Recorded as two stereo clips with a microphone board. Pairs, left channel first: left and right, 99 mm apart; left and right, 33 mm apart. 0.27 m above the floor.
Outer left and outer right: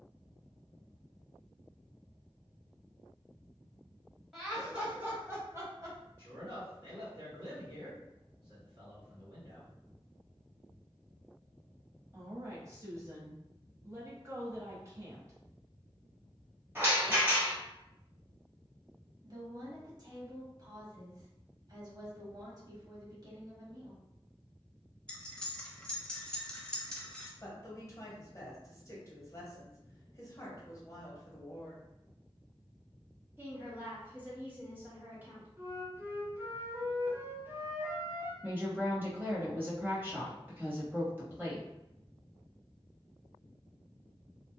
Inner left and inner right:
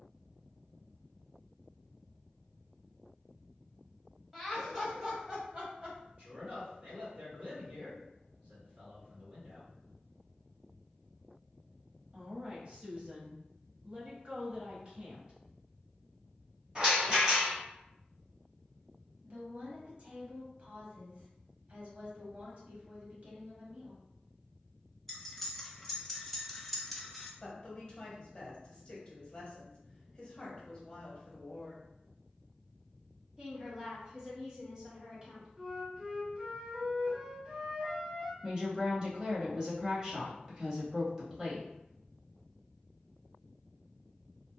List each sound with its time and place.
4.3 s laughter: centre (ahead or behind), 1.1 m; by 6.1 s 40° right (ahead or behind), 1.3 m
6.2 s a man speaking: 35° right (ahead or behind), 1.9 m
12.1 s a woman speaking: 30° right (ahead or behind), 1.0 m
16.8 s a rattle: 20° right (ahead or behind), 1.5 m
19.2 s a woman speaking: 45° right (ahead or behind), 1.2 m
25.1 s cutlery clinking: 10° left (ahead or behind), 0.7 m
27.4 s a woman speaking: 35° left (ahead or behind), 1.0 m
33.4 s a woman speaking: 20° right (ahead or behind), 1.7 m
35.6 s a flute: 25° right (ahead or behind), 0.7 m
38.4 s a woman speaking: 20° right (ahead or behind), 0.9 m